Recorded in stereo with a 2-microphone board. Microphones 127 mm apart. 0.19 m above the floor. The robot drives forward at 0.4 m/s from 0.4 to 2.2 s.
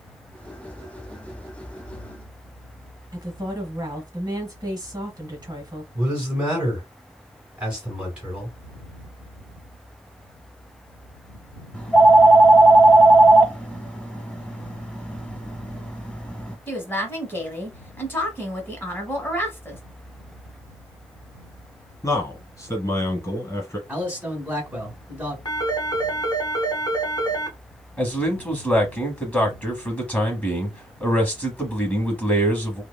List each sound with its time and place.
3.1 s a woman speaking: 30° right (ahead or behind), 1.3 m
6.0 s a man speaking: 5° right (ahead or behind), 2 m
11.7 s a phone ringing: 10° left (ahead or behind), 0.6 m
16.7 s a woman speaking: 15° left (ahead or behind), 1.0 m
22.0 s a man speaking: 25° left (ahead or behind), 1.4 m
23.9 s a man speaking: 10° right (ahead or behind), 1.1 m
25.4 s a phone ringing: 35° left (ahead or behind), 0.9 m
28.0 s a man speaking: 15° left (ahead or behind), 1.1 m